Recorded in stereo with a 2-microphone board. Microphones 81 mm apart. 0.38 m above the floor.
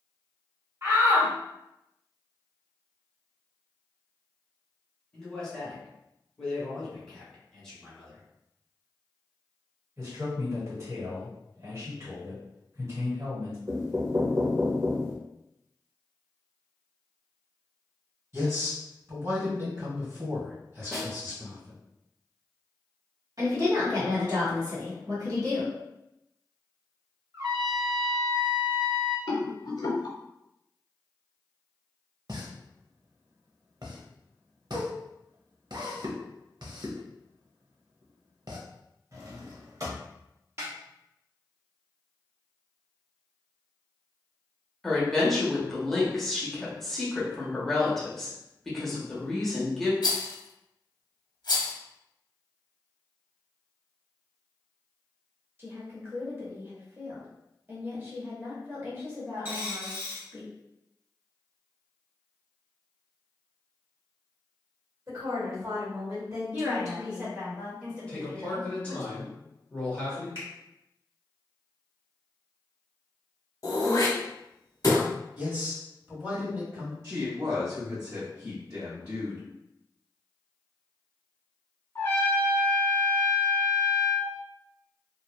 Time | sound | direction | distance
0.8 | a shout | 30° right (ahead or behind) | 1.5 m
5.1 | a man speaking | 10° left (ahead or behind) | 1.4 m
10.0 | a man speaking | 40° right (ahead or behind) | 1.6 m
13.7 | knocking | 35° right (ahead or behind) | 0.6 m
18.3 | a man speaking | 35° right (ahead or behind) | 1.9 m
20.9 | a snare drum | 20° right (ahead or behind) | 1.2 m
23.4 | a woman speaking | 45° right (ahead or behind) | 1.5 m
27.3 | a trumpet | 50° right (ahead or behind) | 0.6 m
29.3 | a rattle | 55° left (ahead or behind) | 0.6 m
32.3 | a pop | 60° right (ahead or behind) | 0.6 m
39.1 | a drawer | 45° right (ahead or behind) | 0.8 m
40.6 | a snare drum | 35° right (ahead or behind) | 1.3 m
44.8 | a woman speaking | 5° left (ahead or behind) | 0.9 m
50.0 | a rattle | 60° left (ahead or behind) | 0.6 m
55.6 | a woman speaking | 30° right (ahead or behind) | 1.1 m
59.5 | a dropped coin | 25° right (ahead or behind) | 1.4 m
65.1 | a woman speaking | 35° right (ahead or behind) | 1.6 m
66.5 | a woman speaking | 15° right (ahead or behind) | 1.5 m
68.1 | a man speaking | 20° left (ahead or behind) | 1.2 m
70.3 | a finger snap | 35° right (ahead or behind) | 1.8 m
73.6 | throat clearing | 45° left (ahead or behind) | 0.8 m
75.4 | a man speaking | 25° right (ahead or behind) | 1.4 m
77.0 | a woman speaking | 35° right (ahead or behind) | 1.2 m
82.0 | a trumpet | 35° left (ahead or behind) | 0.7 m